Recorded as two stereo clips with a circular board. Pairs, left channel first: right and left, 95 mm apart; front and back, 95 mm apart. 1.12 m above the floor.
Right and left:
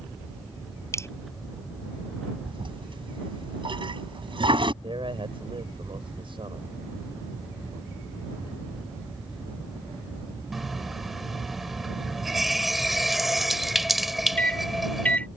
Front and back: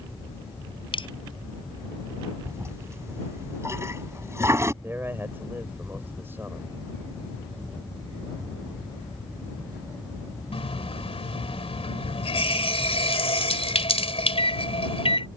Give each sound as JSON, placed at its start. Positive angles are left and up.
{"t": 0.9, "sound": "dripping", "azimuth_deg": -30}
{"t": 2.5, "sound": "a toilet flushing", "azimuth_deg": 115}
{"t": 4.8, "sound": "a man speaking", "azimuth_deg": 110}
{"t": 10.5, "sound": "a running tap", "azimuth_deg": 0}
{"t": 14.4, "sound": "a microwave", "azimuth_deg": -15}